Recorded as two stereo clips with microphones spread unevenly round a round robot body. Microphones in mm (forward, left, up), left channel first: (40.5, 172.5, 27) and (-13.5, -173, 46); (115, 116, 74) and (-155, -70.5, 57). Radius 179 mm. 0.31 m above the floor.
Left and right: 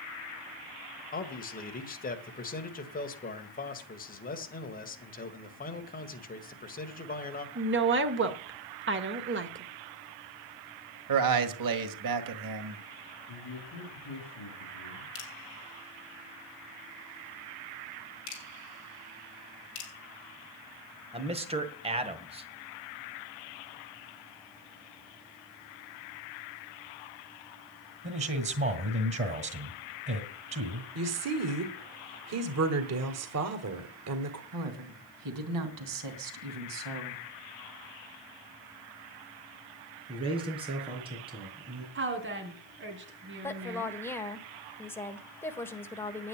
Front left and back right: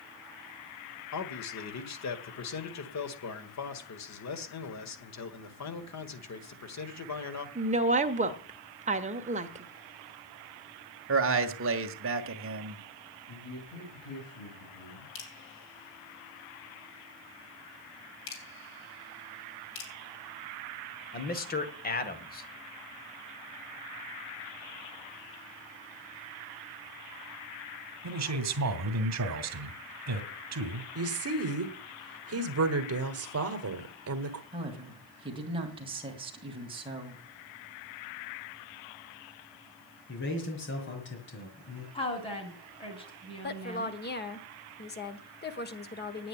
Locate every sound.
1.1 s a man speaking: 25° left, 2.0 m
7.5 s a woman speaking: 110° right, 1.2 m
11.1 s a man speaking: 110° right, 1.7 m
13.3 s a man speaking: 45° left, 4 m
15.2 s dripping: 60° left, 6 m
21.1 s a man speaking: 25° right, 2.0 m
28.0 s a man speaking: 150° right, 1.7 m
30.9 s a woman speaking: 130° right, 1.9 m
34.5 s a woman speaking: 70° right, 3 m
40.1 s a man speaking: 25° right, 5 m
42.0 s a woman speaking: 40° right, 3 m
43.4 s a woman speaking: 10° left, 1.5 m